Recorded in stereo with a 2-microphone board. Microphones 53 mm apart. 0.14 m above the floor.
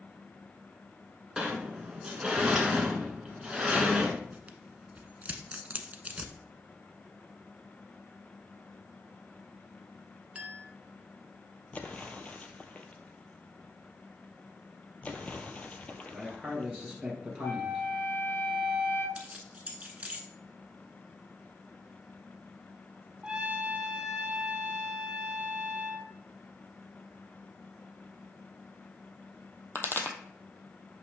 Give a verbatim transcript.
I hardly suspect the pint.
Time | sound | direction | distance
1.4 | a sliding door | 15° right (ahead or behind) | 1.1 m
4.3 | tearing paper | 25° right (ahead or behind) | 0.5 m
10.3 | a clink | 25° right (ahead or behind) | 0.7 m
11.7 | an explosion | 25° left (ahead or behind) | 0.6 m
16.1 | a man speaking | 5° right (ahead or behind) | 1.8 m
17.4 | a flute | 45° left (ahead or behind) | 1.8 m
19.1 | keys jangling | 20° right (ahead or behind) | 0.9 m
23.2 | a trumpet | 15° right (ahead or behind) | 1.1 m
29.8 | a pop | 40° left (ahead or behind) | 0.9 m